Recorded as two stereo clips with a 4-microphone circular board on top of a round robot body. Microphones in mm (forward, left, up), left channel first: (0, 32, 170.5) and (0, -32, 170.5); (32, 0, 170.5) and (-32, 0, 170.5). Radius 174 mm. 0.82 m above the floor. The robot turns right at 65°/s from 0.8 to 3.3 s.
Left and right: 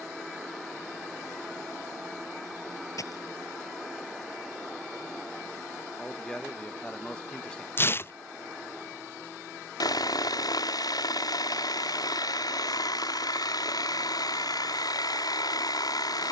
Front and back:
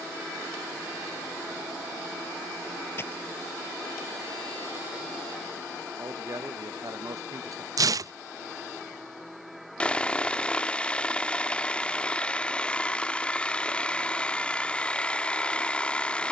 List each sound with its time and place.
3.0 s a dropped coin: 55° left; by 3.2 s 70° left
6.0 s a man speaking: 165° left
7.8 s tearing paper: 145° left
9.8 s sawing: 75° left